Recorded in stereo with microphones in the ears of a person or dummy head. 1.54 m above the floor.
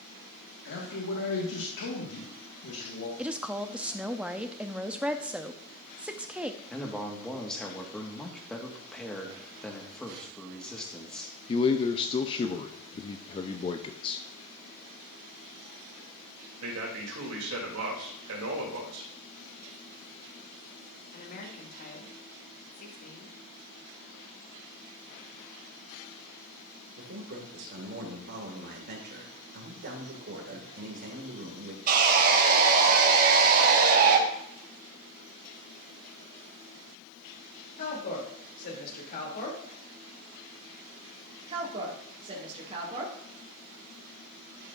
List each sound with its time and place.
0.7 s a man speaking: 70° left (ahead or behind), 1.7 m
3.2 s a woman speaking: 5° right (ahead or behind), 0.5 m
6.7 s a man speaking: centre (ahead or behind), 1.5 m
11.5 s a man speaking: 25° left (ahead or behind), 0.6 m
16.6 s a man speaking: 85° right, 3 m
21.1 s a woman speaking: 50° left (ahead or behind), 2.0 m
27.0 s a man speaking: 55° right (ahead or behind), 2.0 m
31.9 s sawing: 50° right (ahead or behind), 1.4 m
37.8 s a woman speaking: 50° left (ahead or behind), 3 m
41.5 s a woman speaking: 35° right (ahead or behind), 1.9 m